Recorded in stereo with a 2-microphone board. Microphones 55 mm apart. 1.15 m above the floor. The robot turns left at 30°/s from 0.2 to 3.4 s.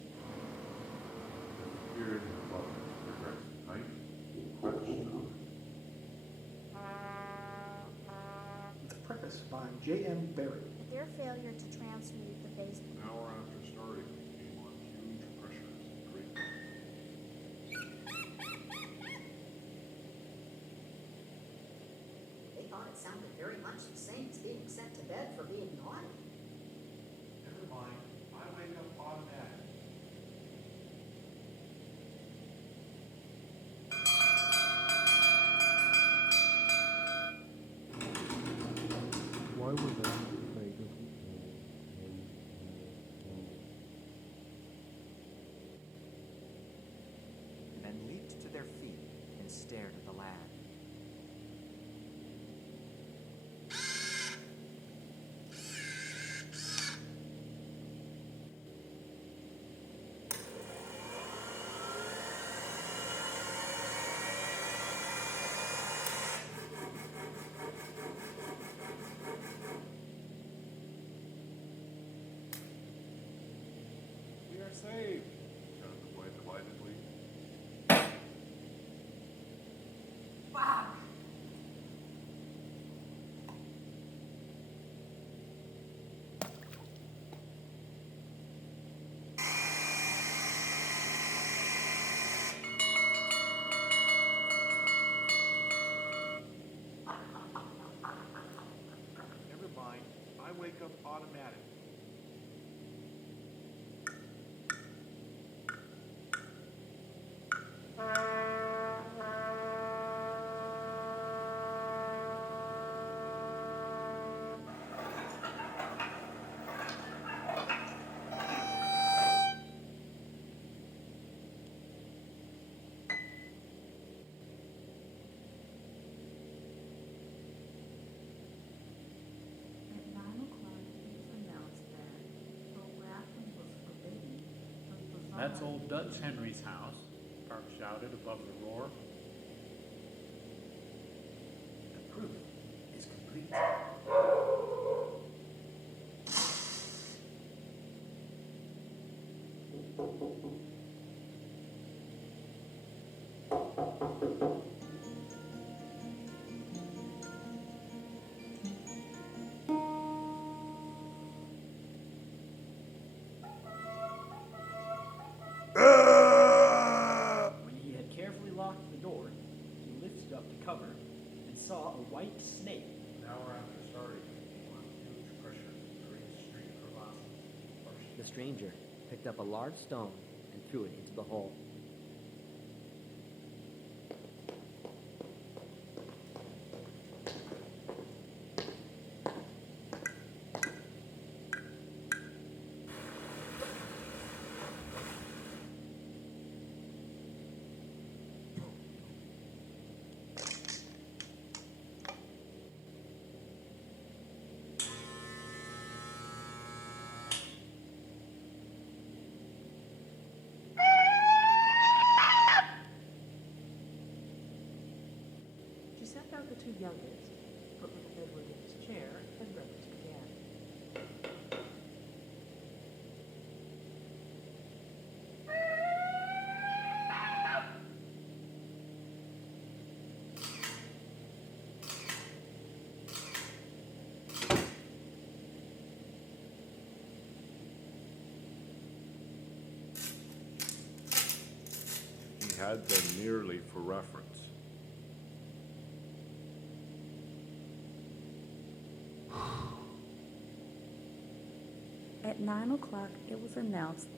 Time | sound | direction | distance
1.6 | a man speaking | 45° left | 2.5 m
4.3 | knocking | 15° left (ahead or behind) | 6 m
6.7 | a trumpet | 15° right (ahead or behind) | 0.7 m
8.8 | a man speaking | 65° right (ahead or behind) | 2.5 m
10.8 | a woman speaking | 75° right (ahead or behind) | 0.8 m
12.9 | a man speaking | 35° left (ahead or behind) | 2 m
16.4 | a piano | 20° right (ahead or behind) | 7.5 m
17.7 | a squeak | 35° left (ahead or behind) | 1.3 m
22.6 | a woman speaking | 60° right (ahead or behind) | 5 m
27.4 | a man speaking | 45° right (ahead or behind) | 9 m
33.9 | an alarm | 80° left | 0.7 m
37.9 | typing on a keyboard | 45° left (ahead or behind) | 3 m
39.5 | a man speaking | 55° right (ahead or behind) | 0.6 m
41.2 | a whoosh | 35° right (ahead or behind) | 3.5 m
47.8 | a man speaking | 70° left (ahead or behind) | 0.6 m
53.7 | a camera shutter | centre (ahead or behind) | 1.0 m
60.3 | a blender | 50° right (ahead or behind) | 3 m
66.5 | sawing | 55° right (ahead or behind) | 1.8 m
72.5 | a pop | 70° left (ahead or behind) | 2.5 m
74.5 | a man speaking | 50° left (ahead or behind) | 1.8 m
77.9 | hammering | 45° left (ahead or behind) | 0.9 m
80.5 | a shout | 90° right | 2 m
86.4 | a splash | 20° left (ahead or behind) | 0.7 m
89.4 | a hair dryer | 65° right (ahead or behind) | 2 m
92.6 | an alarm | 25° left (ahead or behind) | 0.7 m
97.1 | running footsteps | 30° left (ahead or behind) | 3 m
99.5 | a man speaking | 20° left (ahead or behind) | 1.5 m
104.1 | tapping | 30° left (ahead or behind) | 0.8 m
108.0 | a trumpet | 80° left | 1.6 m
114.7 | dishes clattering | 60° left (ahead or behind) | 4 m
118.3 | a violin | 45° left (ahead or behind) | 0.6 m
123.1 | a piano | 50° left (ahead or behind) | 0.6 m
129.9 | a woman speaking | 75° right (ahead or behind) | 2 m
135.3 | a man speaking | 50° right (ahead or behind) | 1.1 m
141.9 | a man speaking | 50° left (ahead or behind) | 2.5 m
143.5 | a dog barking | 30° right (ahead or behind) | 8 m
146.3 | breaking glass | 55° right (ahead or behind) | 2.5 m
149.7 | knocking | 40° left (ahead or behind) | 1.6 m
154.8 | a guitar | 65° left (ahead or behind) | 3.5 m
159.7 | a piano | 5° right (ahead or behind) | 3.5 m
163.4 | a violin | 60° right (ahead or behind) | 3 m
165.8 | a shout | 55° left (ahead or behind) | 0.7 m
167.6 | a man speaking | 35° left (ahead or behind) | 1.7 m
173.2 | a man speaking | 50° left (ahead or behind) | 5 m
178.2 | a man speaking | 25° left (ahead or behind) | 0.5 m
184.1 | running footsteps | 25° left (ahead or behind) | 1.5 m
187.3 | footsteps | 50° left (ahead or behind) | 4.5 m
190.1 | tapping | 80° left | 0.6 m
192.9 | breathing | 45° left (ahead or behind) | 3 m
198.6 | a cough | 55° right (ahead or behind) | 1.2 m
200.4 | crushing | 80° right | 0.6 m
204.8 | a buzzer | 65° left (ahead or behind) | 2.5 m
210.8 | a scream | 65° left (ahead or behind) | 0.9 m
216.0 | a woman speaking | 60° left (ahead or behind) | 1.6 m
220.9 | knocking | centre (ahead or behind) | 4 m
225.5 | a scream | 65° right (ahead or behind) | 1.6 m
230.4 | a camera shutter | 20° right (ahead or behind) | 4.5 m
234.4 | a door slam | 15° left (ahead or behind) | 0.6 m
239.9 | a camera shutter | 70° left (ahead or behind) | 2 m
242.4 | a man speaking | 50° left (ahead or behind) | 0.8 m
249.3 | breathing | 20° right (ahead or behind) | 2.5 m
252.2 | a woman speaking | 45° left (ahead or behind) | 0.6 m